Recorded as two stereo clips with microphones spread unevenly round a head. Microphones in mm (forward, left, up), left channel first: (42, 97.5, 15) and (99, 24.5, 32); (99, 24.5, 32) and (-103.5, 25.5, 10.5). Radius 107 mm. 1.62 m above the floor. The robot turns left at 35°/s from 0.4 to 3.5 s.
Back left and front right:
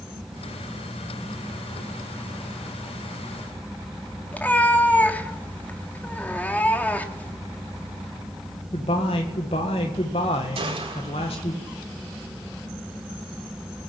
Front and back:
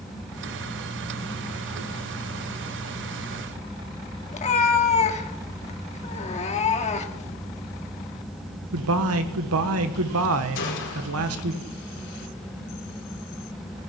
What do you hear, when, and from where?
4.3 s a cat meowing: 50° left, 1.8 m
8.7 s a man speaking: 170° left, 1.8 m
10.6 s a gunshot: 40° right, 4.5 m